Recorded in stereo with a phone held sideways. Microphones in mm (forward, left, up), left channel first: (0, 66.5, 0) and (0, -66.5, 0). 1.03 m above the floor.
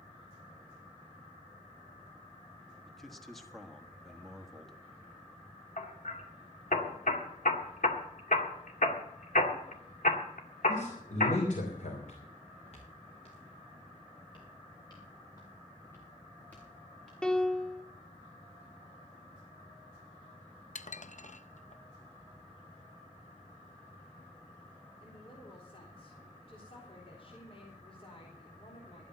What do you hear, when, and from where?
2.9 s a man speaking: centre (ahead or behind), 1.4 m
5.8 s hammering: 70° left (ahead or behind), 2 m
10.7 s a man speaking: 80° left, 3.5 m
12.3 s footsteps: 50° left (ahead or behind), 7.5 m; by 17.1 s centre (ahead or behind), 4.5 m
17.2 s a piano: 5° left (ahead or behind), 0.9 m
20.8 s dishes clattering: 60° left (ahead or behind), 0.6 m
25.0 s a woman speaking: 40° left (ahead or behind), 3.5 m